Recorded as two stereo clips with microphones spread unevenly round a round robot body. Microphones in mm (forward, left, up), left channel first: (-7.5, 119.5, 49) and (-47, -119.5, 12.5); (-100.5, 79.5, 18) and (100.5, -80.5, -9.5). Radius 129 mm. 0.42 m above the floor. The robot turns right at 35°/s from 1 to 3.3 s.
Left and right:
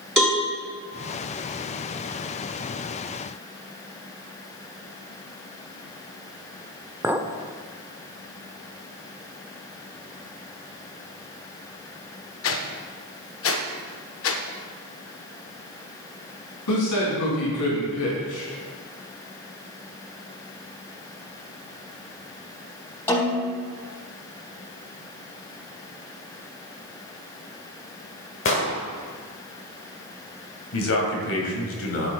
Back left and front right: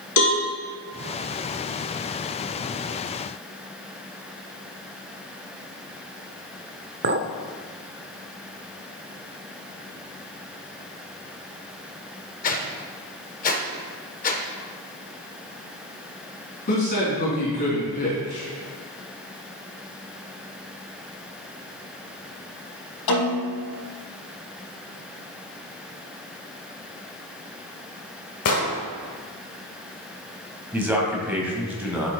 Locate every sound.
0.2 s a cowbell: 170° left, 3.5 m
7.0 s a clink: 30° right, 0.6 m
12.4 s a whoosh: 90° left, 0.9 m
16.7 s a man speaking: 85° left, 4.5 m
23.1 s a snare drum: 160° left, 4.5 m
28.4 s an explosion: 115° left, 1.7 m
30.7 s a man speaking: 45° left, 2.5 m